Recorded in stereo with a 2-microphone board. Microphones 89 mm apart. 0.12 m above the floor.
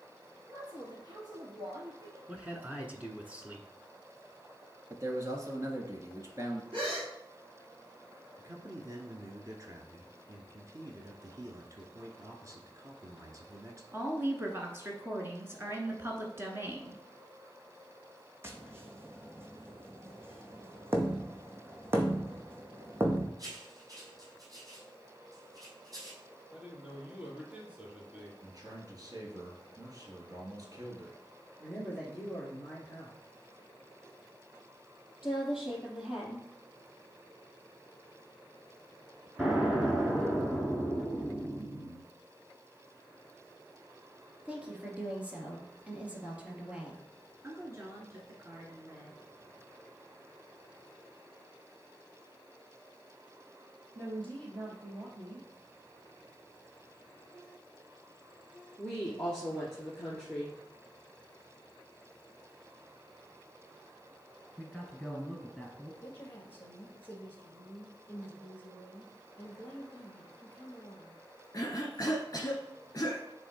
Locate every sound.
0.5 s a woman speaking: 50° right (ahead or behind), 2 m
2.3 s a man speaking: 15° right (ahead or behind), 1.1 m
4.9 s a man speaking: 35° right (ahead or behind), 1.6 m
6.7 s a gasp: 65° right (ahead or behind), 4 m
8.4 s a man speaking: 40° right (ahead or behind), 1.4 m
13.9 s a woman speaking: 25° right (ahead or behind), 1.4 m
18.4 s tapping: 25° right (ahead or behind), 1.2 m
23.4 s writing: 45° right (ahead or behind), 3 m
26.5 s a man speaking: 15° right (ahead or behind), 3.5 m
28.4 s a man speaking: 45° right (ahead or behind), 2 m
31.6 s a man speaking: 5° right (ahead or behind), 2.5 m
35.2 s a woman speaking: 5° right (ahead or behind), 3.5 m
39.4 s an explosion: 10° right (ahead or behind), 1.7 m
44.5 s a woman speaking: 15° right (ahead or behind), 2 m
47.4 s a woman speaking: 30° right (ahead or behind), 1.5 m
54.0 s a woman speaking: 65° right (ahead or behind), 3 m
58.8 s a woman speaking: 5° left (ahead or behind), 1.7 m
64.6 s a man speaking: 5° right (ahead or behind), 1.7 m
66.0 s a woman speaking: 25° left (ahead or behind), 3 m
71.5 s a cough: 40° left (ahead or behind), 1.5 m